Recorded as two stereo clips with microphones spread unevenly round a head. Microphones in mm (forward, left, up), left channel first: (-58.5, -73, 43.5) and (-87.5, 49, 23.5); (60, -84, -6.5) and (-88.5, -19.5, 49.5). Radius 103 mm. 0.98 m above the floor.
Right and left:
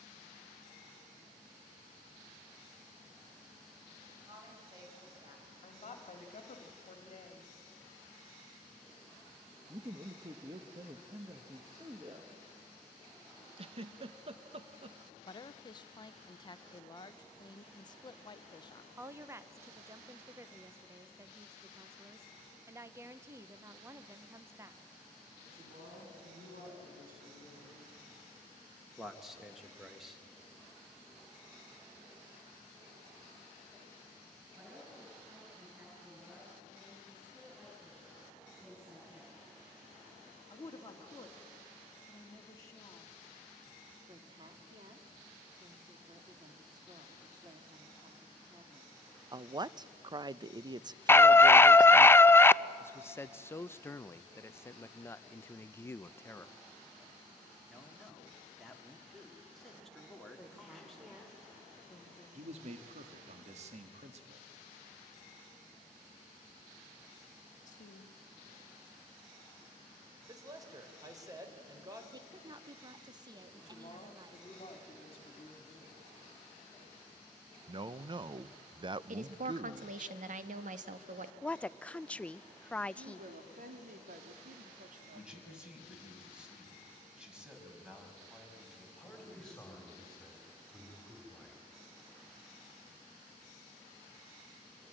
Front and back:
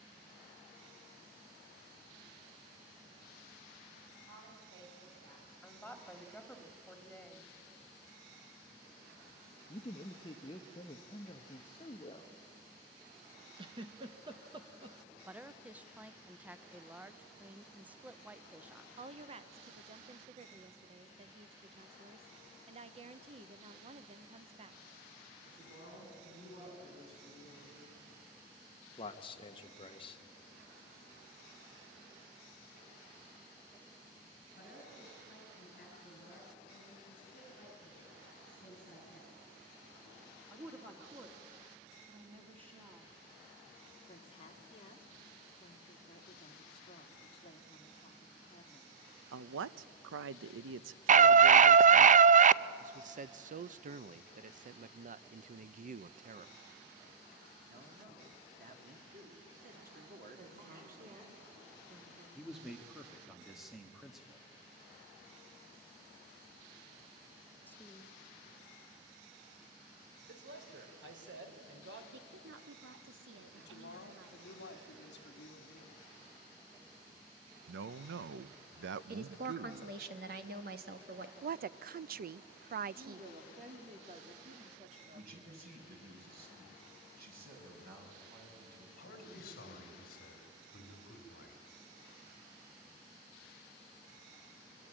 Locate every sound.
4.3 s a woman speaking: 165° left, 6.5 m
5.6 s a woman speaking: 110° right, 1.9 m
9.7 s a man speaking: 35° left, 0.7 m
13.6 s a giggle: 85° left, 1.1 m
15.3 s a woman speaking: 90° right, 0.8 m
19.0 s a woman speaking: 100° left, 0.9 m
25.4 s a woman speaking: 95° left, 10 m
29.0 s a man speaking: 20° left, 1.3 m
34.6 s a woman speaking: 20° left, 8 m
40.5 s a woman speaking: 140° right, 2.5 m
44.1 s a woman speaking: 35° left, 1.9 m
49.3 s a woman speaking: 155° left, 0.7 m
51.1 s a scream: 150° right, 0.7 m
52.8 s a man speaking: 150° right, 0.5 m
57.6 s a man speaking: 165° right, 2 m
60.4 s a woman speaking: 170° right, 4 m
62.4 s a man speaking: 65° left, 1.6 m
67.7 s a woman speaking: 100° right, 1.2 m
70.3 s a man speaking: 165° left, 3.5 m
72.1 s a woman speaking: 160° left, 1.5 m
73.5 s a woman speaking: 15° right, 1.9 m
77.7 s a man speaking: 135° left, 0.6 m
79.1 s a woman speaking: 105° left, 1.3 m
81.4 s a woman speaking: 165° right, 0.5 m
83.0 s a woman speaking: 95° left, 1.9 m
85.1 s a man speaking: 175° right, 5.5 m
89.0 s a man speaking: 10° left, 3 m